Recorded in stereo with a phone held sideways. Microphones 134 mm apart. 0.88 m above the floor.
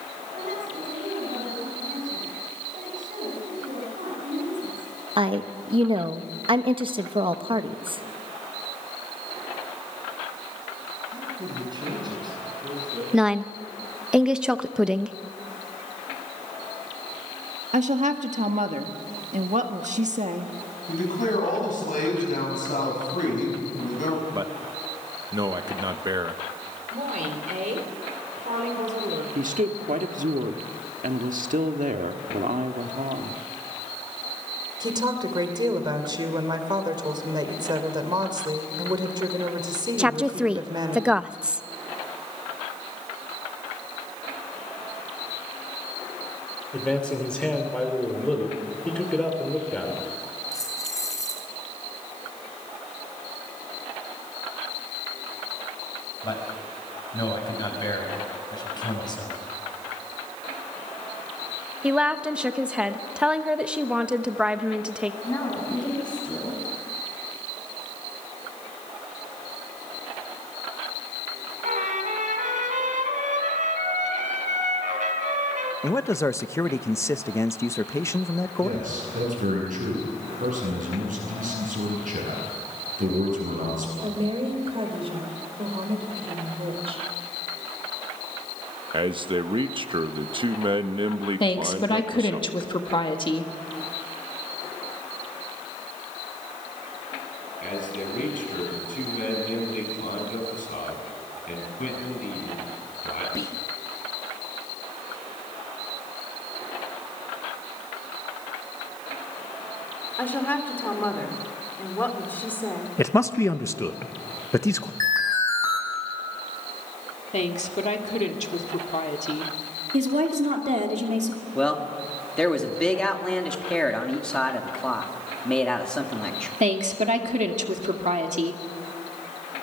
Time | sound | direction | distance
0.3 | a woman speaking | 75° right (ahead or behind) | 8 m
5.2 | a woman speaking | 40° right (ahead or behind) | 1.0 m
11.1 | a man speaking | 35° right (ahead or behind) | 8.5 m
13.1 | a woman speaking | 5° right (ahead or behind) | 0.7 m
17.7 | a woman speaking | 65° right (ahead or behind) | 1.6 m
20.9 | a man speaking | 75° left (ahead or behind) | 8 m
24.3 | a man speaking | 30° right (ahead or behind) | 1.1 m
26.9 | a woman speaking | 75° right (ahead or behind) | 3.5 m
29.4 | a woman speaking | 75° right (ahead or behind) | 1.5 m
34.8 | a woman speaking | 35° right (ahead or behind) | 2.5 m
40.0 | a woman speaking | 10° right (ahead or behind) | 0.5 m
46.7 | a man speaking | 10° left (ahead or behind) | 2.5 m
50.5 | keys jangling | 25° left (ahead or behind) | 4 m
56.2 | a man speaking | 35° left (ahead or behind) | 6.5 m
61.8 | a woman speaking | 10° right (ahead or behind) | 1.0 m
65.2 | a woman speaking | 35° left (ahead or behind) | 5.5 m
71.6 | a trumpet | 70° right (ahead or behind) | 3.5 m
75.8 | a man speaking | 20° left (ahead or behind) | 0.5 m
78.6 | a man speaking | 85° right | 10 m
84.0 | a woman speaking | 45° right (ahead or behind) | 4 m
88.9 | a man speaking | 40° right (ahead or behind) | 0.9 m
91.4 | a woman speaking | 35° left (ahead or behind) | 1.6 m
97.6 | a man speaking | 80° left | 7 m
103.3 | whispering | 20° left (ahead or behind) | 0.8 m
110.2 | a woman speaking | 15° left (ahead or behind) | 2.5 m
113.0 | a man speaking | 20° left (ahead or behind) | 0.8 m
115.0 | an alarm | 30° left (ahead or behind) | 6 m
117.3 | a woman speaking | 60° left (ahead or behind) | 1.9 m
119.9 | a woman speaking | 60° right (ahead or behind) | 2.5 m
121.5 | a man speaking | 5° left (ahead or behind) | 2 m
126.6 | a woman speaking | 65° right (ahead or behind) | 1.9 m